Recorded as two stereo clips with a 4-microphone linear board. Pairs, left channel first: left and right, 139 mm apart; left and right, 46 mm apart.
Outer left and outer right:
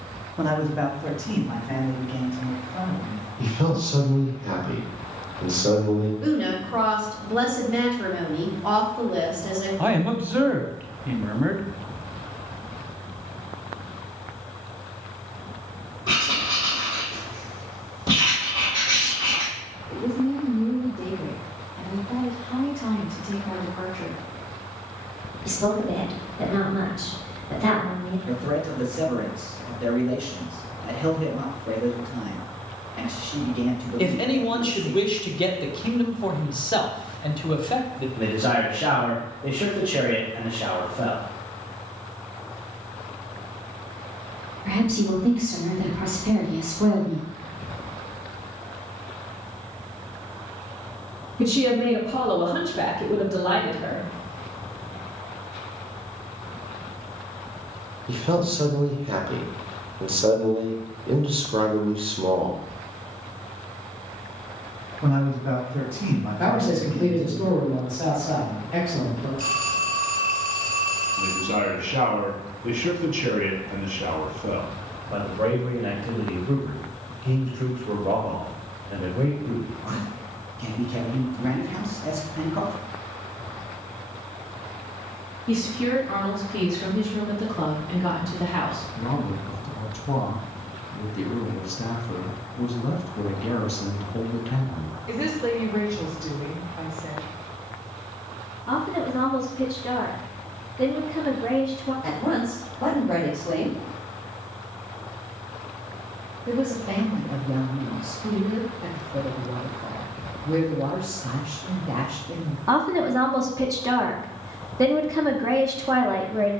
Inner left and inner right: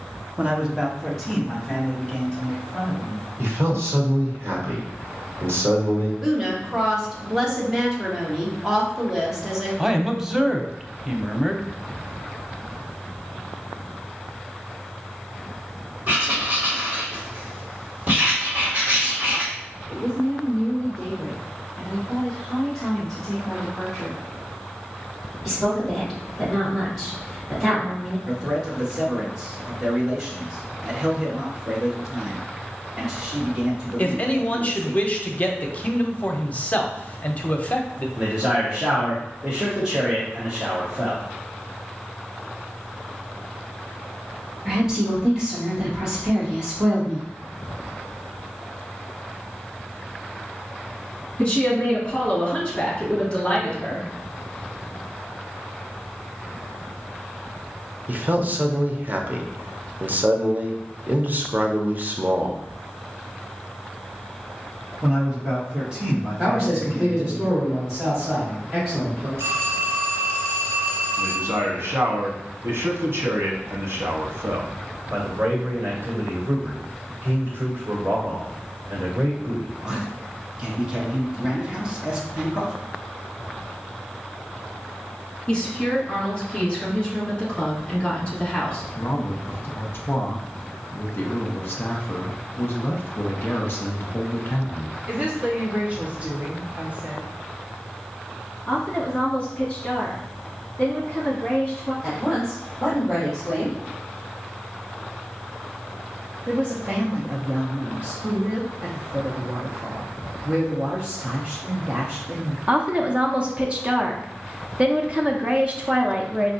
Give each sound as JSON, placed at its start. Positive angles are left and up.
{"t": 0.4, "sound": "a man speaking", "side_deg": -30, "distance_m": 0.7}
{"t": 3.4, "sound": "a man speaking", "side_deg": -70, "distance_m": 1.4}
{"t": 6.2, "sound": "a woman speaking", "side_deg": -10, "distance_m": 1.1}
{"t": 9.8, "sound": "a man speaking", "side_deg": -15, "distance_m": 0.5}
{"t": 16.1, "sound": "writing", "side_deg": -30, "distance_m": 1.9}
{"t": 19.9, "sound": "a woman speaking", "side_deg": 15, "distance_m": 0.8}
{"t": 25.4, "sound": "a woman speaking", "side_deg": 0, "distance_m": 2.0}
{"t": 28.3, "sound": "a man speaking", "side_deg": -10, "distance_m": 1.9}
{"t": 34.0, "sound": "a man speaking", "side_deg": 35, "distance_m": 0.6}
{"t": 38.2, "sound": "a man speaking", "side_deg": -10, "distance_m": 1.0}
{"t": 44.6, "sound": "a woman speaking", "side_deg": -15, "distance_m": 1.8}
{"t": 51.4, "sound": "a woman speaking", "side_deg": 25, "distance_m": 1.8}
{"t": 58.1, "sound": "a man speaking", "side_deg": -40, "distance_m": 0.6}
{"t": 65.0, "sound": "a man speaking", "side_deg": -15, "distance_m": 1.5}
{"t": 66.4, "sound": "a man speaking", "side_deg": 5, "distance_m": 2.0}
{"t": 69.4, "sound": "a phone ringing", "side_deg": -75, "distance_m": 1.4}
{"t": 71.2, "sound": "a man speaking", "side_deg": -70, "distance_m": 0.9}
{"t": 75.1, "sound": "a man speaking", "side_deg": -60, "distance_m": 1.5}
{"t": 79.8, "sound": "a man speaking", "side_deg": -15, "distance_m": 0.9}
{"t": 85.5, "sound": "a woman speaking", "side_deg": 25, "distance_m": 2.0}
{"t": 89.0, "sound": "a man speaking", "side_deg": 50, "distance_m": 0.8}
{"t": 95.1, "sound": "a woman speaking", "side_deg": -25, "distance_m": 1.3}
{"t": 98.7, "sound": "a woman speaking", "side_deg": 30, "distance_m": 1.7}
{"t": 102.0, "sound": "a woman speaking", "side_deg": 5, "distance_m": 1.4}
{"t": 106.5, "sound": "a woman speaking", "side_deg": -35, "distance_m": 0.7}
{"t": 112.7, "sound": "a woman speaking", "side_deg": -25, "distance_m": 0.5}